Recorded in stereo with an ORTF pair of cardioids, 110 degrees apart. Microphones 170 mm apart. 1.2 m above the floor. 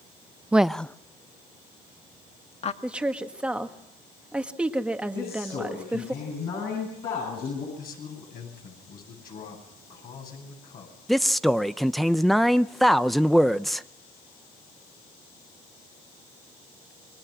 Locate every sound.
0.5 s a woman speaking: 10° right, 0.6 m; by 2.7 s 40° left, 1.7 m
2.8 s a woman speaking: 5° right, 2.0 m
5.1 s a man speaking: 65° left, 9.5 m
7.8 s a man speaking: 60° left, 10 m
11.1 s a man speaking: straight ahead, 0.6 m